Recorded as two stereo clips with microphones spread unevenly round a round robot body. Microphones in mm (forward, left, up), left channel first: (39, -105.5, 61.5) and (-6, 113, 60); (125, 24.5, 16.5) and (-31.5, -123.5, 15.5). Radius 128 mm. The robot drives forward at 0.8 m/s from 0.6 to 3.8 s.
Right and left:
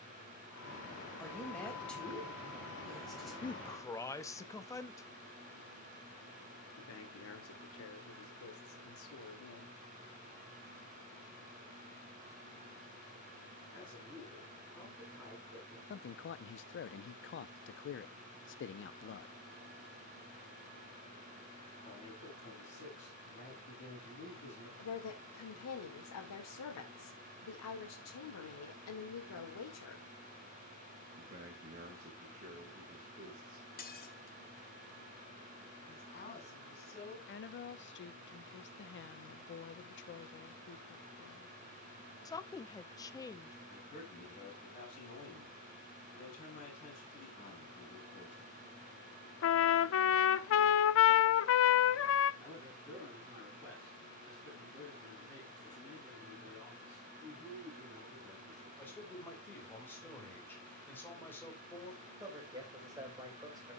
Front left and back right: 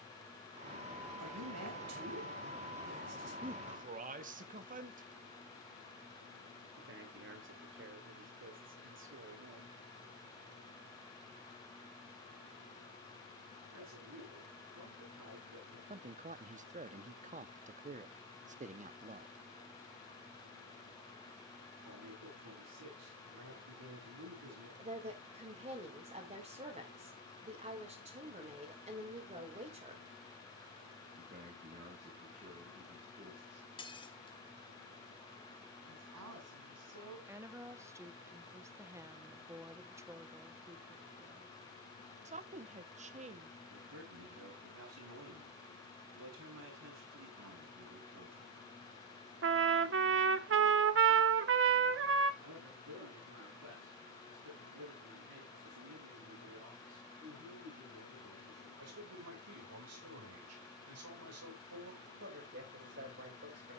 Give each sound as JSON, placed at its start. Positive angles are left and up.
{"t": 1.2, "sound": "a woman speaking", "azimuth_deg": -160, "distance_m": 3.0}
{"t": 3.4, "sound": "a man speaking", "azimuth_deg": -110, "distance_m": 0.8}
{"t": 6.8, "sound": "a man speaking", "azimuth_deg": -105, "distance_m": 2.5}
{"t": 13.7, "sound": "a man speaking", "azimuth_deg": -160, "distance_m": 9.5}
{"t": 15.9, "sound": "a man speaking", "azimuth_deg": -90, "distance_m": 0.7}
{"t": 21.9, "sound": "a man speaking", "azimuth_deg": -140, "distance_m": 6.0}
{"t": 24.8, "sound": "a woman speaking", "azimuth_deg": -80, "distance_m": 2.0}
{"t": 31.2, "sound": "a man speaking", "azimuth_deg": 160, "distance_m": 2.5}
{"t": 33.8, "sound": "dishes clattering", "azimuth_deg": -25, "distance_m": 1.4}
{"t": 35.9, "sound": "a woman speaking", "azimuth_deg": -130, "distance_m": 6.0}
{"t": 37.3, "sound": "a woman speaking", "azimuth_deg": -60, "distance_m": 0.9}
{"t": 42.2, "sound": "a woman speaking", "azimuth_deg": -140, "distance_m": 0.6}
{"t": 43.7, "sound": "a man speaking", "azimuth_deg": -135, "distance_m": 5.0}
{"t": 49.4, "sound": "a trumpet", "azimuth_deg": -105, "distance_m": 0.8}
{"t": 52.4, "sound": "a man speaking", "azimuth_deg": -165, "distance_m": 9.0}
{"t": 57.2, "sound": "a man speaking", "azimuth_deg": -170, "distance_m": 9.0}
{"t": 58.8, "sound": "a man speaking", "azimuth_deg": -160, "distance_m": 3.5}
{"t": 62.2, "sound": "a man speaking", "azimuth_deg": 175, "distance_m": 3.5}